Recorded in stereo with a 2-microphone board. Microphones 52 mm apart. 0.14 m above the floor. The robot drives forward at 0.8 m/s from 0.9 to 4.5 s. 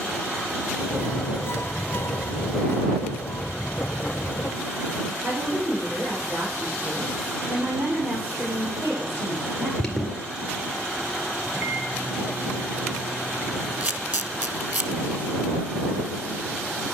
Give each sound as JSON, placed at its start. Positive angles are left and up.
{"t": 5.2, "sound": "a woman speaking", "side_deg": -75, "distance_m": 7.0}
{"t": 9.8, "sound": "an alarm", "side_deg": 15, "distance_m": 1.9}
{"t": 11.4, "sound": "a microwave", "side_deg": -60, "distance_m": 2.5}
{"t": 13.8, "sound": "a camera shutter", "side_deg": -30, "distance_m": 0.6}